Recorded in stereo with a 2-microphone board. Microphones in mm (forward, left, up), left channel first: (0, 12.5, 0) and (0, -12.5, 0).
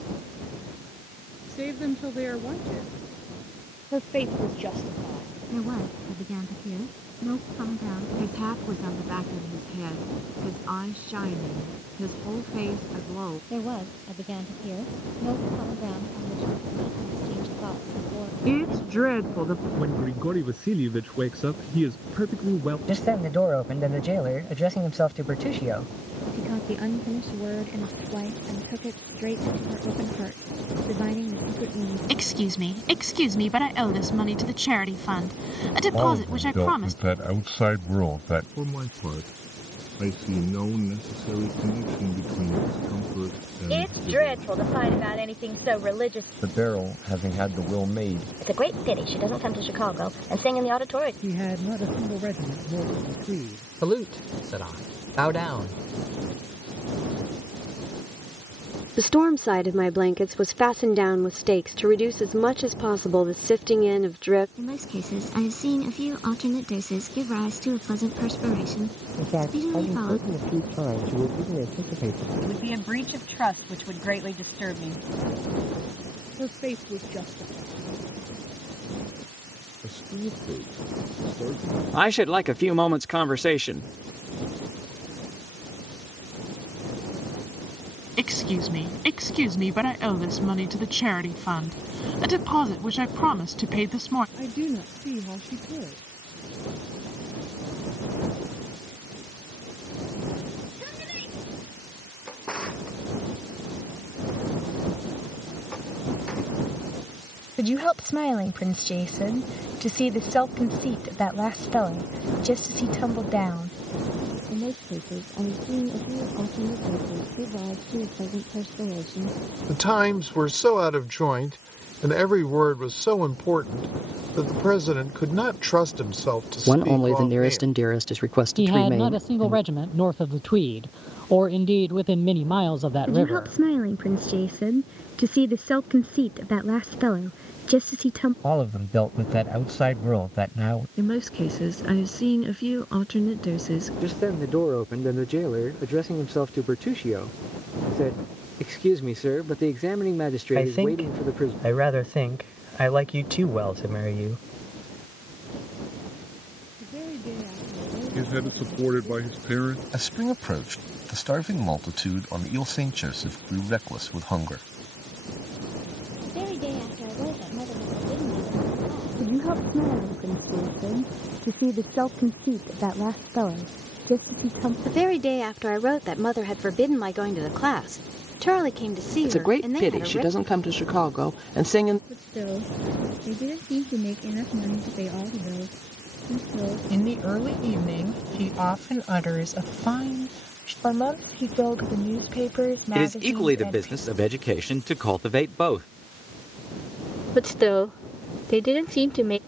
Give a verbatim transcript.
Save them till they are wanted. Her faith was justified. There was, I began to feel, no coming down. His hat was on the back of his head, his eyes shining, his whole face aglow. There was, I began to feel, no common ground on which to speak and exchange thoughts before... It's dreadful. The... When Grigori Vasilievich wakes up, he is perfectly well... Just then the door opened and the jailer, addressing himself to Bertuccio... She caught the unfinished word in its flight and took it straight into her open heart, divining the secret meaning. Excuse me, excuse me, but I owe this money to the charity fund. A deposit which I promised... with that outside world that... For my part, I see no necessary connection between discomfort and... It's dreadful to fight about anything so religious. The Beryl, having had the will made... It's a great pity she doesn't come to Chicago and sing in the auditorium. He had not a single regiment more than the creed. Salute, said I. Bow down. The storm side of my blankets was fastened down with stakes to reduce as much as possible the sifting in of drip. In most cases, I have seen a few alternate doses give rise to a pleasant perspiration. In fact, I've been certain a few times you will even anticipate this. It would be a breach of trust which would greatly disturb me. Her face was justified. A school face. I should like a few moments' conversation. Excuse me, excuse me, but I owe this money to the charity fund. A deposit which I promised to pay this morning. I do not see how she could. Could you help smiling, Prince Jason, to see the self-conceit of that last fellow, just as he tumbled down? In most cases, I have seen a few alternate doses give rise to a pleasant perspiration. The times were so out of joint, and every word was so important, that the president could not trust himself to speak. When only the nearest and dearest is requested to remain. He had not a single regiment north of the Tweed, or indeed within many miles of that river. Could you help smiling, Prince Jason, to see the self-conceit of that last fellow, just as he tumbled... All of them dealt with that outside world that now... In most cases, I have seen a few alternate doses. Just then the door opened and the jailer, addressing himself to Bertuccio, said, "Excuse me, sir, but the examining magistrate I is think, waiting for the prisoner." I rather think I like you too well to marry you. His head is supported by his parents. As spring approached, the starving multitude on the Ile Saint Joseph grew reckless with hunger. Could you help smiling, Prince Jason, to see the self-conceit of that last fellow, just as he tumbled... The very day after I wrote that Mother had forbidden my going to the class, Charlie came to see it's her. It's a great pity she doesn't come to Chicago and sing in... But still, they didn't seem to make enough money to pay all the bills. In the early evening, he often utters a fine... For months, he filled the newspapers, magazines... It is equally the business of education to cultivate both. But still, they didn't seem to make...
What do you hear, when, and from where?
1.5 s a woman speaking: 20° right (ahead or behind)
3.9 s a woman speaking: 35° left (ahead or behind)
5.5 s a woman speaking: 55° right (ahead or behind)
8.2 s a woman speaking: 75° right (ahead or behind)
13.5 s a woman speaking: 30° right (ahead or behind)
18.5 s a woman speaking: 15° left (ahead or behind)
19.8 s a man speaking: 45° right (ahead or behind)
22.9 s a man speaking: 5° left (ahead or behind)
26.3 s a woman speaking: 85° right
32.1 s a woman speaking: 10° left (ahead or behind)
35.9 s a man speaking: 50° left (ahead or behind)
38.6 s a man speaking: 25° right (ahead or behind)
43.7 s a woman speaking: 60° right (ahead or behind)
46.4 s a man speaking: 50° left (ahead or behind)
48.4 s a woman speaking: 60° left (ahead or behind)
51.2 s a man speaking: 65° right (ahead or behind)
53.8 s a man speaking: 35° left (ahead or behind)
59.0 s a woman speaking: 40° right (ahead or behind)
64.6 s a woman speaking: 10° right (ahead or behind)
69.2 s a man speaking: 75° right (ahead or behind)
72.4 s a woman speaking: 70° left (ahead or behind)
76.4 s a woman speaking: 20° right (ahead or behind)
79.8 s a man speaking: 5° left (ahead or behind)
81.9 s a man speaking: 5° left (ahead or behind)
88.2 s a woman speaking: 35° right (ahead or behind)
94.4 s a woman speaking: 30° right (ahead or behind)
100.8 s a woman speaking: 60° right (ahead or behind)
102.2 s a drawer: 40° left (ahead or behind)
107.6 s a woman speaking: 40° left (ahead or behind)
114.5 s a woman speaking: 40° right (ahead or behind)
119.7 s a man speaking: 40° left (ahead or behind)
126.7 s a man speaking: 10° right (ahead or behind)
128.6 s a man speaking: centre (ahead or behind)
133.1 s a woman speaking: 70° right (ahead or behind)
138.4 s a man speaking: 20° left (ahead or behind)
141.0 s a woman speaking: 10° right (ahead or behind)
144.0 s a man speaking: 5° right (ahead or behind)
150.6 s a man speaking: 60° right (ahead or behind)
156.8 s a woman speaking: 40° right (ahead or behind)
158.2 s a man speaking: 70° right (ahead or behind)
159.9 s a man speaking: 10° right (ahead or behind)
166.2 s a woman speaking: centre (ahead or behind)
169.2 s a woman speaking: 75° right (ahead or behind)
174.8 s a woman speaking: 25° left (ahead or behind)
179.2 s a woman speaking: 25° left (ahead or behind)
182.1 s a woman speaking: 30° right (ahead or behind)
186.9 s a woman speaking: 20° left (ahead or behind)
190.8 s a woman speaking: 60° left (ahead or behind)
192.9 s a man speaking: centre (ahead or behind)
197.3 s a woman speaking: 30° left (ahead or behind)